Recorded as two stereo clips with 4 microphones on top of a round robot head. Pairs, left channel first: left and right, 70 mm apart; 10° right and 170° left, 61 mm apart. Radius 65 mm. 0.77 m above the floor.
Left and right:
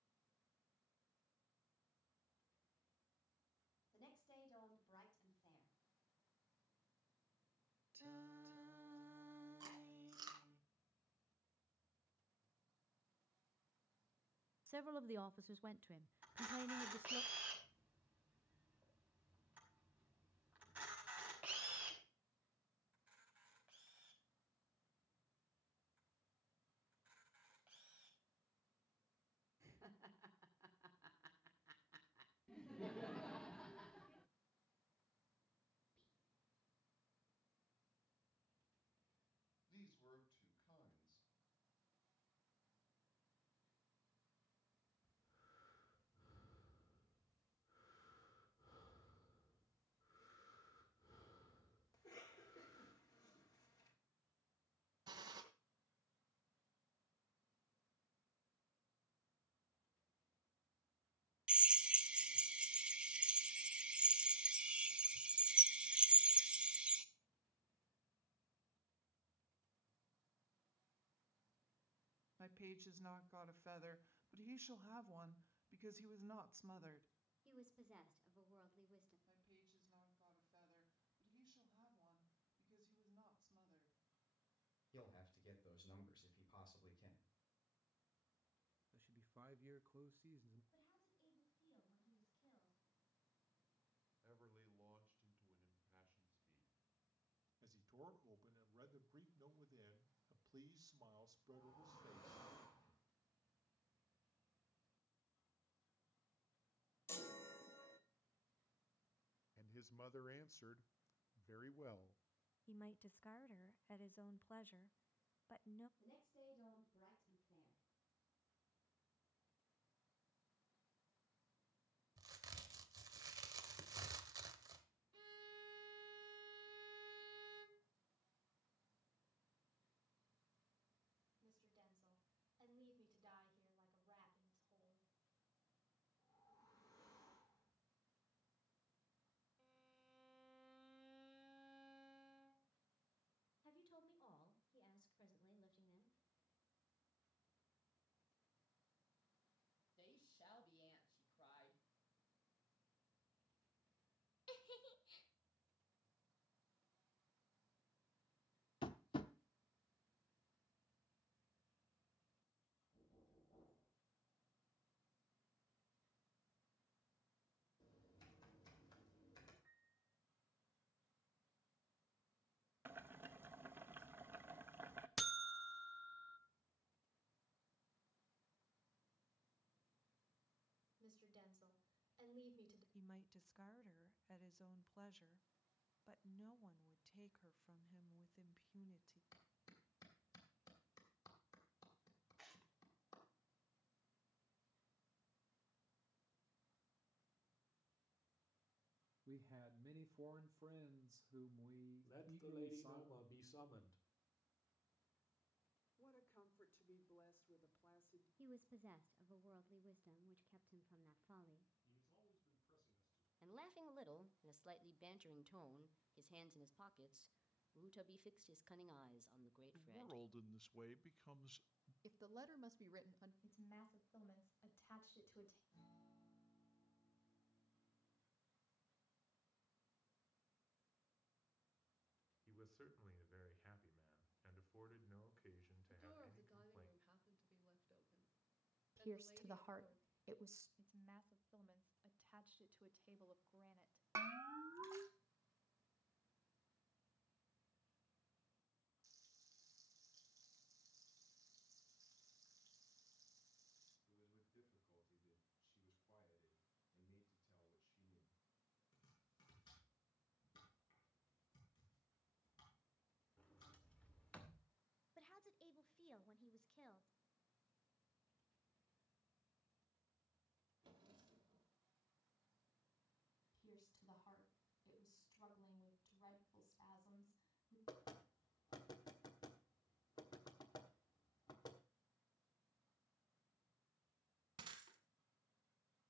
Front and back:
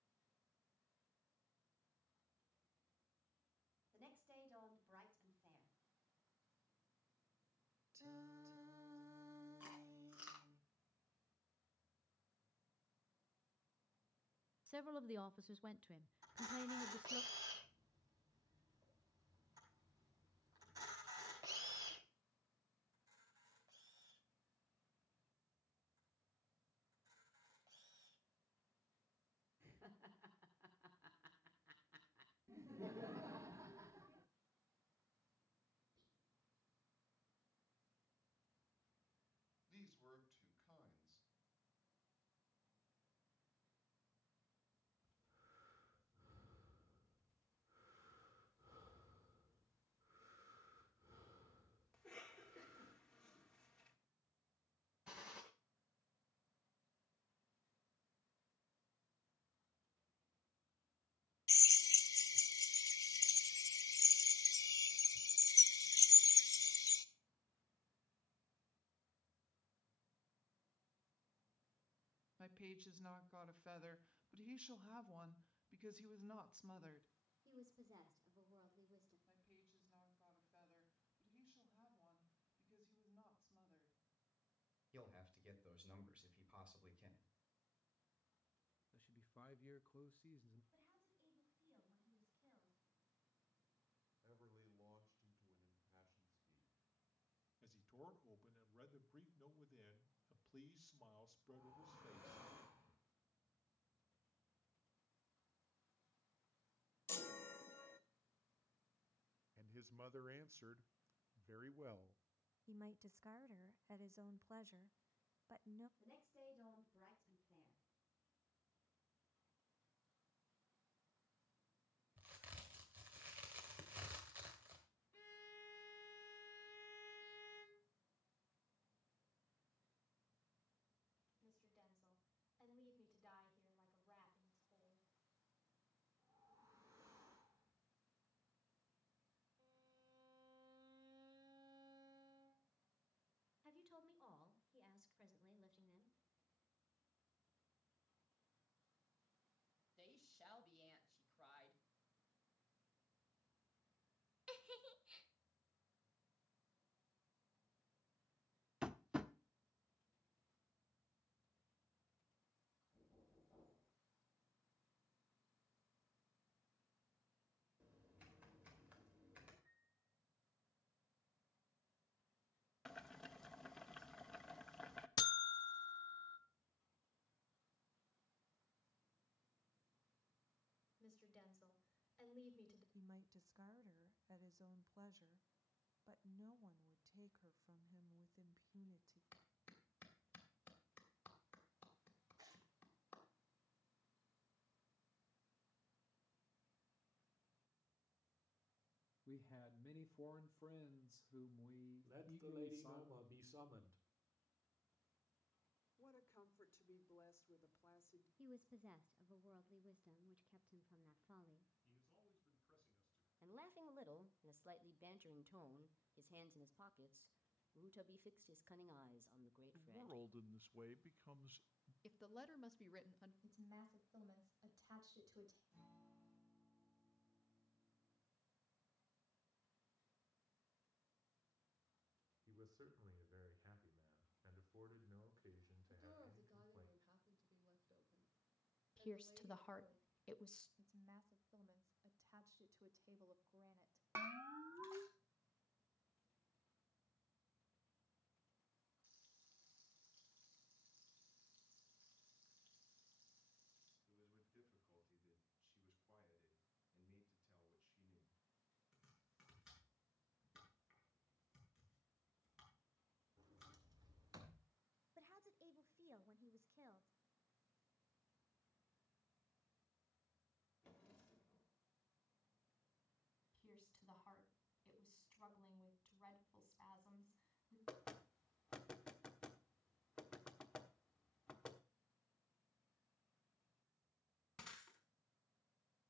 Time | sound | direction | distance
3.9 | a woman speaking | 105° left | 6 m
7.9 | singing | 145° right | 0.9 m
9.6 | chewing | 120° right | 3 m
14.7 | a woman speaking | 135° right | 0.6 m
16.2 | a camera shutter | 160° right | 5.5 m
22.9 | a camera shutter | 160° right | 5.5 m
29.6 | laughter | 135° right | 2.5 m
32.5 | laughter | 165° left | 0.6 m
36.0 | whispering | 165° left | 3 m
39.7 | a man speaking | 85° left | 5 m
45.0 | breathing | 125° left | 7 m
51.9 | a cough | 65° left | 2.5 m
55.1 | a gunshot | 115° right | 2.5 m
61.5 | a drill | 15° right | 0.8 m
72.4 | a woman speaking | 125° right | 1.3 m
77.5 | a woman speaking | 165° right | 3 m
79.3 | a woman speaking | 110° right | 4.5 m
84.9 | a man speaking | 95° left | 3.5 m
88.9 | a man speaking | 55° right | 0.7 m
90.7 | a woman speaking | 110° left | 9 m
94.2 | a man speaking | 155° right | 3.5 m
97.6 | a man speaking | 100° right | 2 m
101.5 | a whoosh | 110° left | 9 m
107.1 | a chime | 35° left | 0.9 m
109.6 | a man speaking | 130° left | 0.6 m
112.7 | a woman speaking | 145° left | 0.5 m
116.0 | a woman speaking | 95° left | 9.5 m
122.2 | a crack | 125° right | 1.6 m
125.1 | a violin | 70° right | 1.2 m
131.4 | a woman speaking | 100° right | 4 m
136.2 | a whoosh | 125° left | 6.5 m
139.6 | a violin | 175° right | 1.4 m
143.6 | a woman speaking | 85° left | 3 m
150.0 | a woman speaking | 75° left | 4 m
154.5 | a giggle | 95° left | 1.4 m
158.8 | tapping | 90° left | 0.6 m
162.9 | knocking | 65° left | 9 m
167.8 | typing on a keyboard | 100° left | 4.5 m
169.6 | a piano | 155° right | 5.5 m
172.8 | boiling | 85° right | 1.0 m
175.2 | a buzzer | straight ahead | 0.5 m
181.0 | a woman speaking | 100° right | 3.5 m
182.9 | a woman speaking | 175° left | 0.8 m
189.3 | a clap | 50° left | 2.5 m
192.4 | tearing paper | 175° right | 2.5 m
199.3 | a man speaking | 70° right | 1.3 m
202.0 | a man speaking | 130° left | 2.5 m
206.0 | a woman speaking | 30° left | 2 m
208.4 | a woman speaking | 135° right | 0.9 m
211.8 | a man speaking | 65° left | 9 m
213.4 | a woman speaking | 160° right | 1.1 m
219.7 | a man speaking | 170° left | 0.8 m
222.0 | a woman speaking | 100° right | 1.1 m
223.4 | a woman speaking | 145° left | 4.5 m
225.7 | a guitar | 95° left | 9.5 m
232.5 | a man speaking | 175° left | 3 m
235.9 | a woman speaking | 165° right | 3 m
239.0 | a woman speaking | 80° right | 0.9 m
240.8 | a woman speaking | 160° right | 1.2 m
244.2 | a bell | 140° right | 1.9 m
249.0 | frying | 130° right | 2.5 m
254.1 | a man speaking | 95° left | 8 m
258.9 | chopping | 90° left | 7.5 m
263.4 | a sliding door | 160° left | 2.5 m
265.2 | a woman speaking | 165° left | 1.2 m
270.8 | a drawer | 90° right | 2.5 m
273.5 | a woman speaking | 60° left | 7 m
277.9 | knocking | 65° left | 1.3 m
284.6 | breaking glass | 95° right | 1.5 m